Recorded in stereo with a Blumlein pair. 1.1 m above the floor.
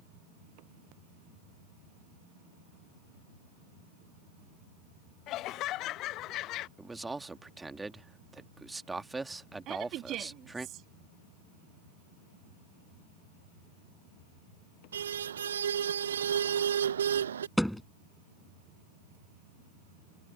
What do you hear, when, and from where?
5.3 s laughter: 35° left
6.8 s a man speaking: 10° right
9.7 s a woman speaking: 35° right
14.9 s a car horn: 65° right
17.6 s a thud: straight ahead